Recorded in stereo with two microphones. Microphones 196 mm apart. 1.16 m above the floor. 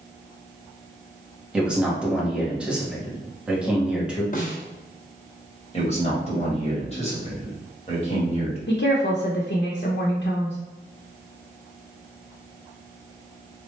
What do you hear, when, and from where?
1.5 s a man speaking: 5° right (ahead or behind), 1.4 m
4.3 s a snare drum: 45° left (ahead or behind), 0.8 m
5.7 s a man speaking: 30° left (ahead or behind), 1.8 m
8.7 s a woman speaking: 75° left (ahead or behind), 0.7 m